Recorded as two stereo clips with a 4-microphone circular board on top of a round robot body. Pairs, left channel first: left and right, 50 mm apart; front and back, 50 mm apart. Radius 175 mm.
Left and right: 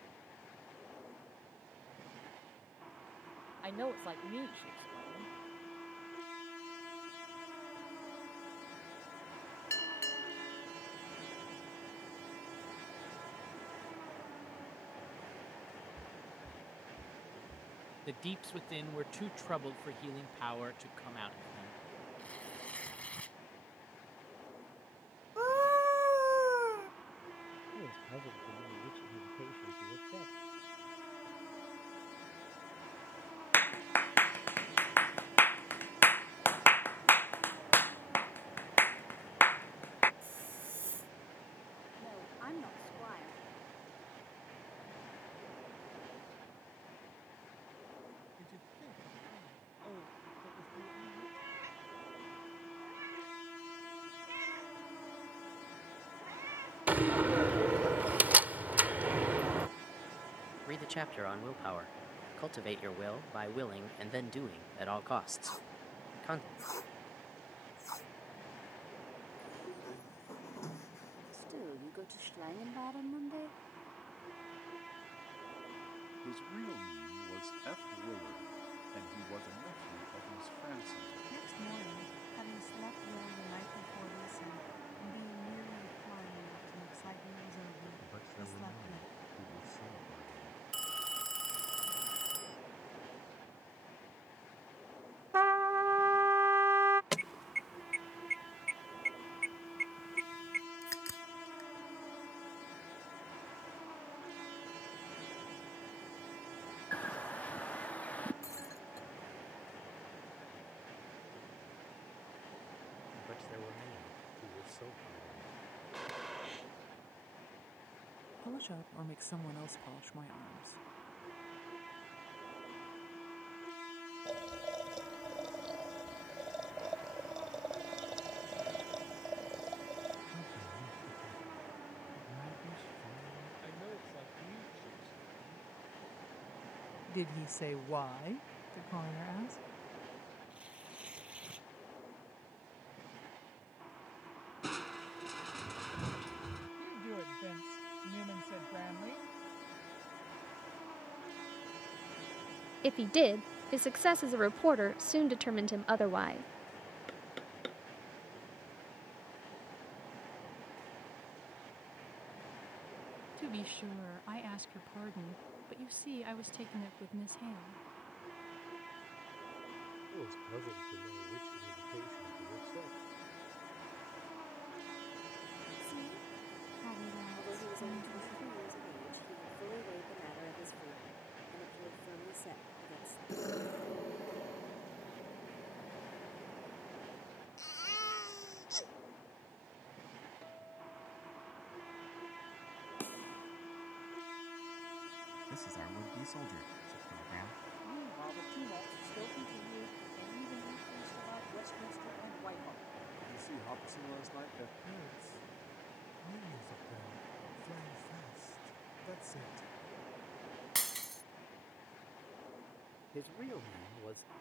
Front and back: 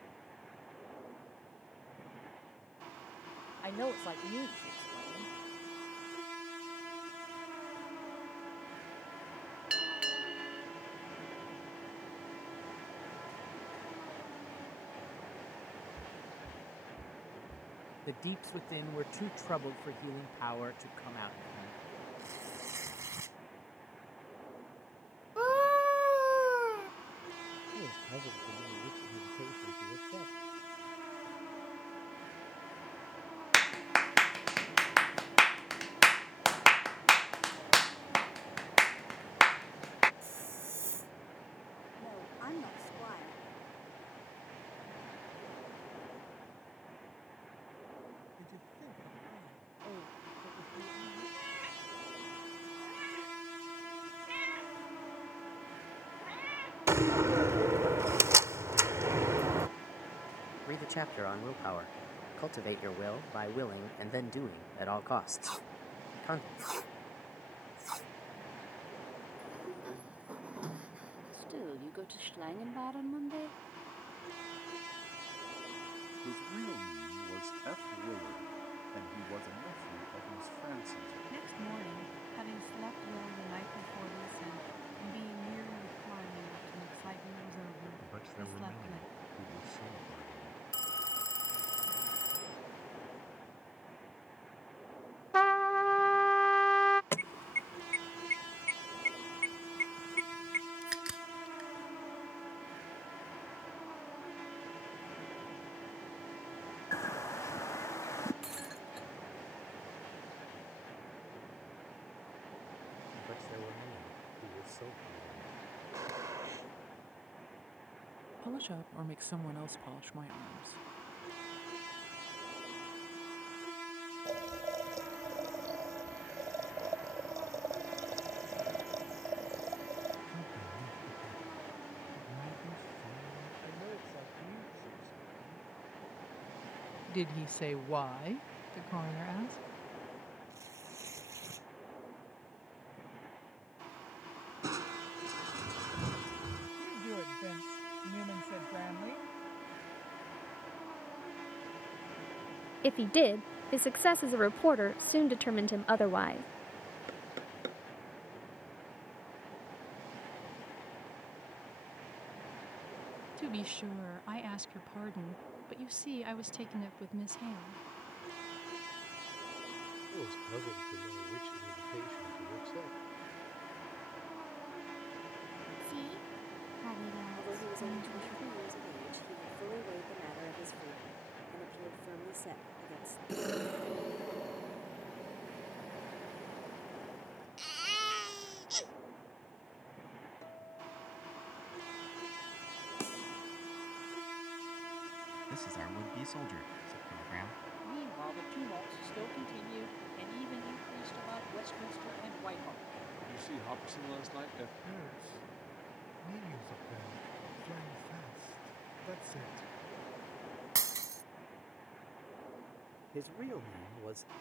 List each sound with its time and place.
3.6 s a man speaking: 40° right
9.7 s a bell: 110° left
16.0 s footsteps: 110° left; by 17.7 s 95° left
18.1 s a man speaking: 5° left
22.2 s tearing paper: 150° left
25.4 s a scream: 115° right
27.8 s a man speaking: 150° left
33.5 s a clap: 85° left
40.2 s a hiss: 140° right
42.0 s a woman speaking: 20° left
48.4 s a man speaking: 170° left
51.4 s a cat meowing: 120° right
56.9 s a door slam: 150° right
60.7 s a man speaking: 5° left
65.4 s tape being pulled: 95° left
69.4 s a sliding door: 115° left
71.3 s a woman speaking: 125° right
76.2 s a man speaking: 165° left
81.3 s a woman speaking: 120° left
88.0 s a man speaking: 100° left
90.7 s a phone ringing: 5° left
95.3 s a trumpet: 75° right
97.1 s an alarm: 5° right
100.8 s a crack: 105° left
106.9 s a bird: 25° left
108.4 s breaking glass: 95° left
113.2 s a man speaking: 170° right
115.9 s a gunshot: straight behind
118.4 s a woman speaking: 130° left
124.2 s boiling: 170° right
130.3 s a man speaking: straight behind
133.6 s a man speaking: 165° left
137.1 s a woman speaking: 60° left
140.5 s tearing paper: 160° right
144.6 s crushing: straight behind
146.8 s a woman speaking: 140° right
152.8 s a woman speaking: 35° right
157.1 s knocking: 170° left
163.4 s a woman speaking: 130° right
170.1 s a man speaking: 75° right
175.8 s a woman speaking: 110° left
177.4 s a woman speaking: 135° left
183.3 s an explosion: 85° left
187.6 s a baby crying: 90° left
190.4 s a guitar: 15° left
193.0 s a snare drum: 40° left
195.5 s a man speaking: 75° left
197.8 s a man speaking: 70° left
203.2 s a man speaking: 110° left
204.8 s a man speaking: 115° left
210.8 s breaking glass: 175° left
213.1 s a man speaking: 140° left